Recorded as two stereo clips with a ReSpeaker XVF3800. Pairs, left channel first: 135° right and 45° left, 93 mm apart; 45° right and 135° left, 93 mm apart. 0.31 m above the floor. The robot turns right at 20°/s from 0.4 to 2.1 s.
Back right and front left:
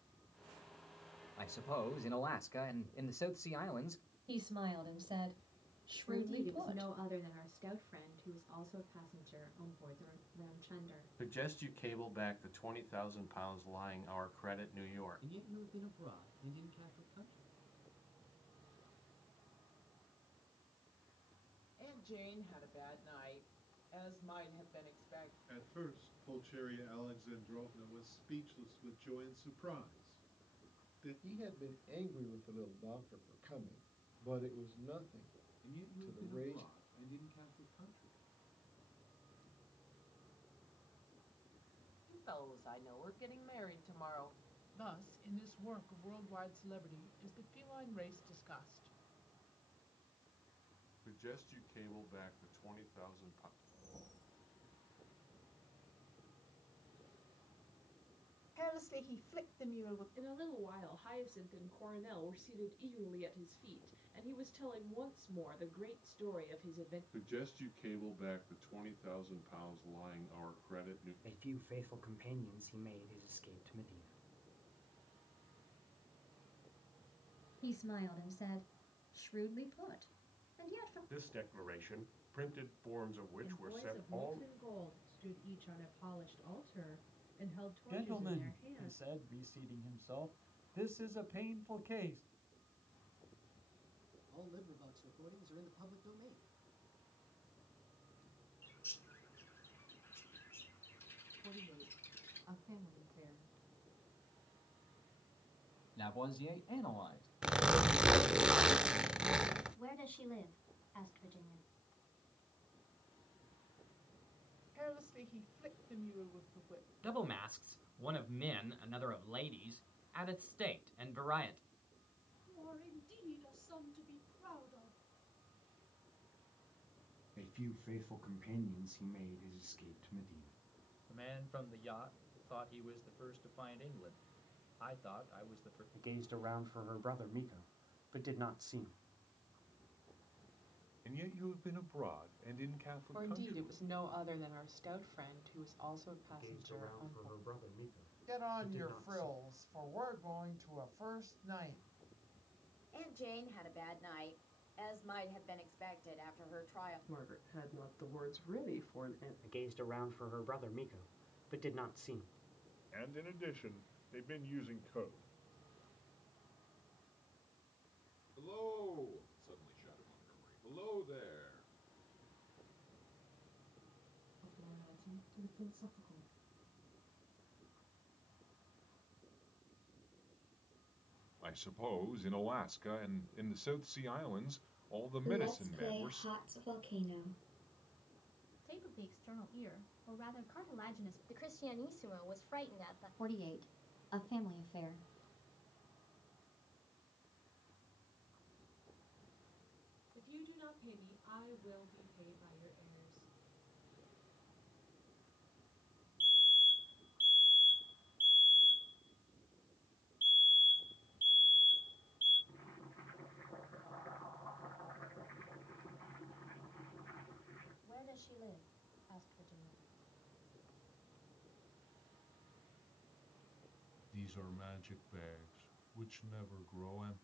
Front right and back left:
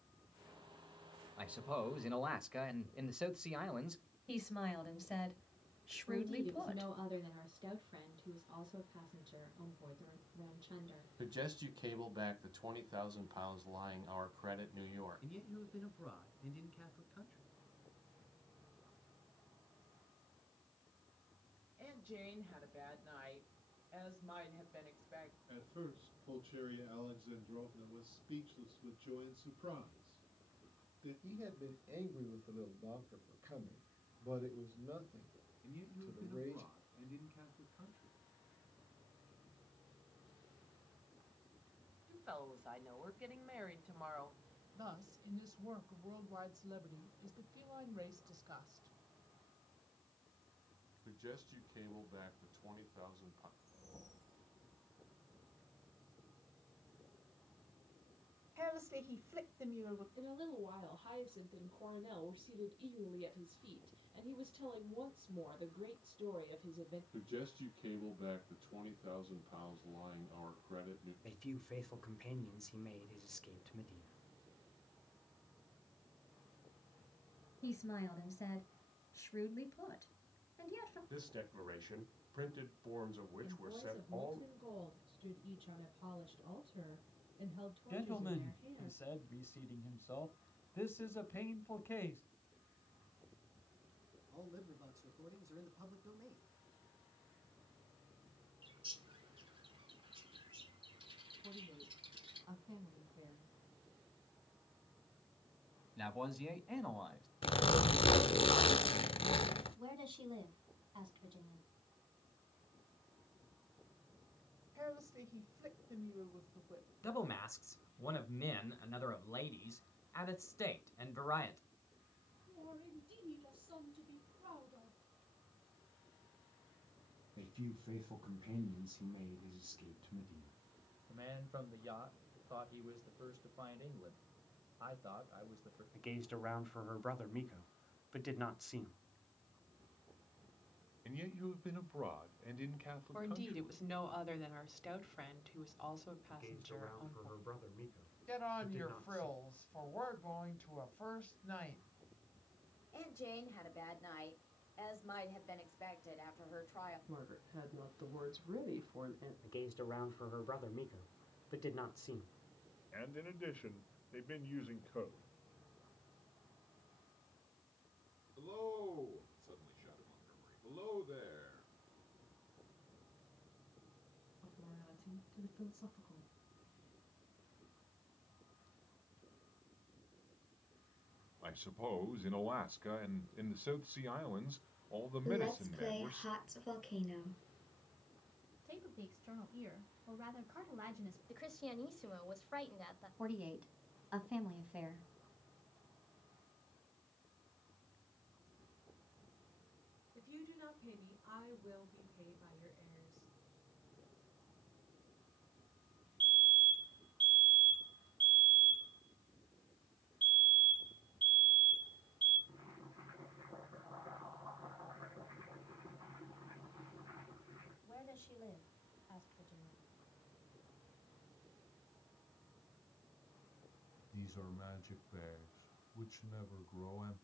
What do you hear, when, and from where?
1.4 s a man speaking: 160° right, 1.1 m; by 4.0 s 150° right, 1.1 m
4.3 s a woman speaking: 45° left, 2.5 m
6.1 s a woman speaking: 105° left, 4 m
11.2 s a man speaking: 165° left, 1.6 m
15.2 s a man speaking: 40° left, 3 m
21.8 s a woman speaking: 160° right, 1.7 m
25.5 s a man speaking: 135° left, 5 m
31.2 s a man speaking: 105° left, 1.7 m
35.6 s a man speaking: 155° right, 2.5 m
42.1 s a woman speaking: 150° right, 1.4 m
44.8 s a woman speaking: 150° left, 1.3 m
51.0 s a man speaking: 170° left, 1.5 m
53.6 s a whoosh: 95° left, 4.5 m
58.6 s a woman speaking: 175° right, 1.5 m
60.1 s a woman speaking: 120° left, 4.5 m
67.1 s a man speaking: 125° left, 5 m
71.2 s a man speaking: 30° left, 1.5 m
77.6 s a woman speaking: 95° right, 2.5 m
81.1 s a man speaking: 110° left, 2 m
83.4 s a woman speaking: 150° left, 4.5 m
87.9 s a man speaking: straight ahead, 1.5 m
94.3 s a man speaking: 80° left, 2.5 m
98.6 s a bird: 160° left, 0.9 m
101.4 s a woman speaking: 95° left, 2.5 m
106.0 s a man speaking: 135° right, 1.6 m
107.4 s a zipper: 35° right, 0.7 m
109.8 s a woman speaking: 150° left, 3 m
114.8 s a woman speaking: 120° left, 1.5 m
117.0 s a man speaking: 15° right, 1.5 m
122.5 s a man speaking: 140° left, 4 m
127.4 s a man speaking: 120° left, 2.5 m
131.1 s a man speaking: 145° left, 1.0 m
135.9 s a man speaking: 50° left, 1.3 m
141.1 s a man speaking: 70° left, 1.0 m
143.1 s a woman speaking: 50° left, 1.4 m
146.3 s a man speaking: 115° right, 2.5 m
148.3 s a woman speaking: 20° left, 1.8 m
152.9 s a woman speaking: 85° right, 1.1 m
157.1 s a woman speaking: 170° left, 2 m
159.4 s a man speaking: 70° right, 1.0 m
162.9 s a man speaking: 85° right, 0.9 m
168.4 s a man speaking: straight behind, 4 m
174.4 s a woman speaking: 35° left, 2.5 m
181.4 s a man speaking: 115° left, 0.9 m
185.2 s a woman speaking: 45° left, 4 m
188.7 s a woman speaking: 175° right, 1.2 m
191.3 s a woman speaking: 130° right, 1.3 m
193.2 s a woman speaking: 150° right, 1.9 m
200.2 s a woman speaking: 90° left, 4 m
206.2 s a fire alarm: 115° left, 6.5 m
212.5 s boiling: straight behind, 5 m
217.8 s a woman speaking: 100° right, 2 m
224.1 s a man speaking: 55° right, 1.4 m